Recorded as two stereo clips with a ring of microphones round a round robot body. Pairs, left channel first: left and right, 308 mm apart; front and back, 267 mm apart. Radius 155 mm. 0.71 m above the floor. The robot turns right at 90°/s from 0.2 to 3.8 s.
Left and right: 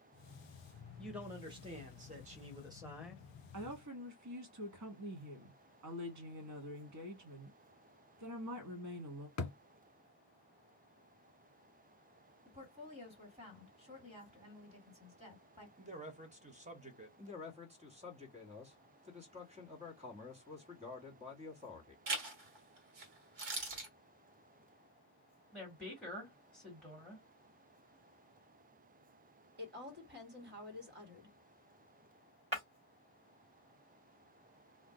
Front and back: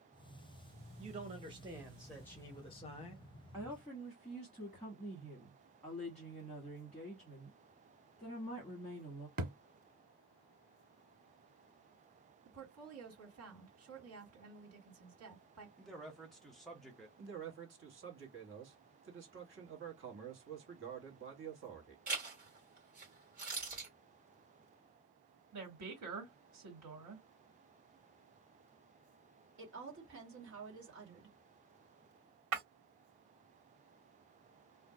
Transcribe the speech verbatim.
You don't understand, said she with a sigh. I often refused to accompany him, alleging another engagement, that I might remain alone. The portfolios were found shortly after Emily Dickinson's death by their efforts to subjugate their efforts to subjugate us. The destruction of our commerce was regarded by the authority. They're bigger, said Dora. It all depends on how it is uttered.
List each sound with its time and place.
1.0 s a man speaking: 175° left, 0.9 m; by 3.2 s 15° left, 0.9 m
3.5 s a woman speaking: 110° right, 1.1 m; by 9.3 s 85° right, 1.1 m
9.4 s a thud: 125° left, 1.2 m
12.4 s a woman speaking: 155° right, 2 m
15.8 s a man speaking: 85° right, 0.9 m
17.2 s a man speaking: 155° right, 1.4 m
22.1 s a zipper: 115° right, 1.3 m
25.5 s a woman speaking: 175° right, 1.5 m
29.6 s a woman speaking: 140° right, 1.6 m
32.5 s breaking glass: 160° right, 1.7 m